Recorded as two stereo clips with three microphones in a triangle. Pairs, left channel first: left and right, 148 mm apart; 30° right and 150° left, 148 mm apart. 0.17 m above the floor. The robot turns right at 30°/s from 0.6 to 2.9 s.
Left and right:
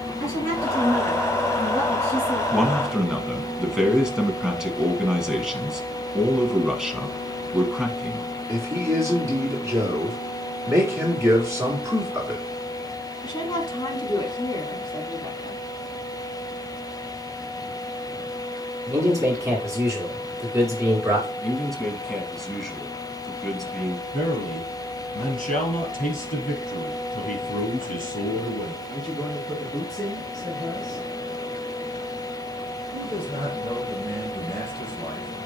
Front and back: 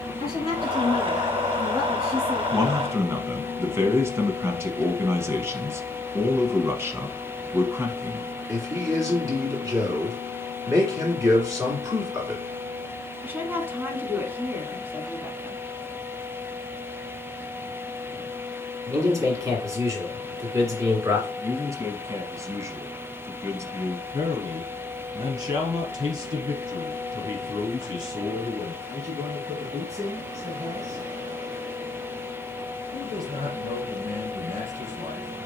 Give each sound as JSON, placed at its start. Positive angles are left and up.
{"t": 0.2, "sound": "a woman speaking", "azimuth_deg": 20, "distance_m": 3.0}
{"t": 2.5, "sound": "a man speaking", "azimuth_deg": 180, "distance_m": 1.0}
{"t": 8.5, "sound": "a man speaking", "azimuth_deg": -150, "distance_m": 2.0}
{"t": 13.2, "sound": "a woman speaking", "azimuth_deg": 85, "distance_m": 1.1}
{"t": 18.9, "sound": "a man speaking", "azimuth_deg": -150, "distance_m": 2.5}
{"t": 21.4, "sound": "a man speaking", "azimuth_deg": 175, "distance_m": 1.1}
{"t": 24.1, "sound": "a man speaking", "azimuth_deg": 85, "distance_m": 2.5}
{"t": 28.9, "sound": "a man speaking", "azimuth_deg": 175, "distance_m": 1.6}
{"t": 32.9, "sound": "a man speaking", "azimuth_deg": 160, "distance_m": 2.5}